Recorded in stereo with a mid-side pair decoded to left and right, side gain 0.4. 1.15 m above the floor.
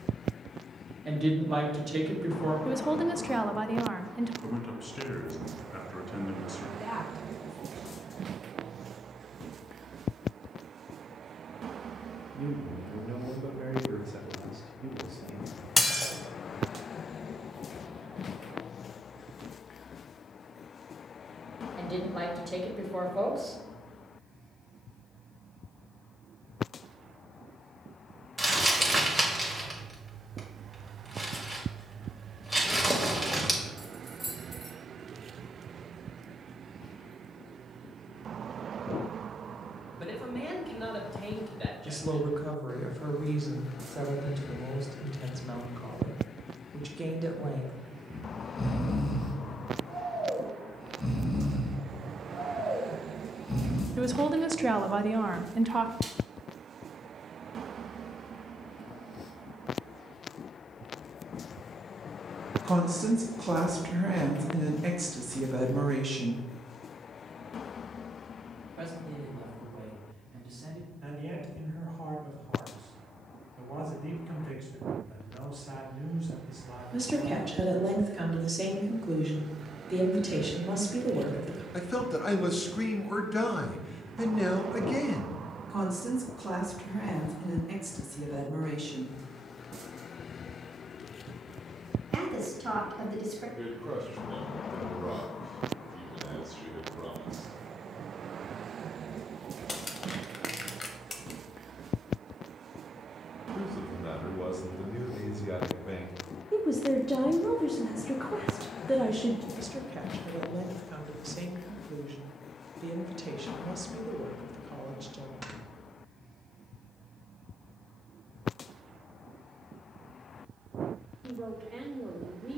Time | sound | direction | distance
1.1 | a woman speaking | 40° right | 1.6 m
2.6 | a woman speaking | 15° right | 0.5 m
4.4 | a man speaking | 25° left | 1.2 m
6.8 | a woman speaking | 30° right | 1.8 m
12.3 | a man speaking | 50° right | 0.6 m
15.8 | dishes clattering | 25° left | 0.8 m
21.8 | a woman speaking | 15° right | 1.9 m
28.4 | crumpling | 5° right | 1.6 m
33.8 | keys jangling | 20° right | 1.6 m
40.0 | a man speaking | 10° right | 1.9 m
41.9 | a woman speaking | 25° right | 1.3 m
48.1 | snoring | 20° left | 1.2 m
54.0 | a woman speaking | 30° right | 0.5 m
56.0 | a snare drum | 20° right | 1.3 m
62.6 | a woman speaking | 30° right | 0.7 m
68.8 | a man speaking | 60° right | 1.3 m
71.0 | a man speaking | 35° right | 2 m
76.9 | a woman speaking | 30° right | 2 m
81.7 | a man speaking | 25° left | 0.9 m
85.7 | a woman speaking | 35° right | 1.4 m
92.1 | a woman speaking | 25° right | 2 m
93.6 | a man speaking | 5° right | 0.9 m
99.7 | crushing | 40° left | 0.7 m
103.5 | a man speaking | 15° left | 0.9 m
106.5 | a woman speaking | 5° right | 0.6 m
109.5 | a woman speaking | 35° right | 0.9 m
115.4 | snoring | 20° right | 1.1 m
121.2 | a woman speaking | 35° right | 1.7 m